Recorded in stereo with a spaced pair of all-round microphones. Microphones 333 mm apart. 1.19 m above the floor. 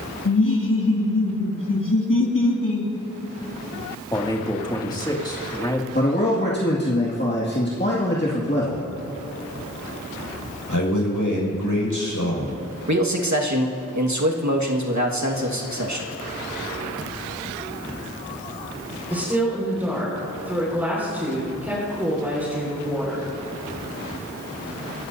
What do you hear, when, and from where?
0.2 s laughter: 80° left, 2.5 m
4.1 s a man speaking: 15° left (ahead or behind), 2 m
6.0 s a man speaking: 35° left (ahead or behind), 1.9 m
10.7 s a man speaking: 85° left, 5.5 m
12.9 s a man speaking: 60° right (ahead or behind), 1.6 m
19.1 s a woman speaking: 5° right (ahead or behind), 5 m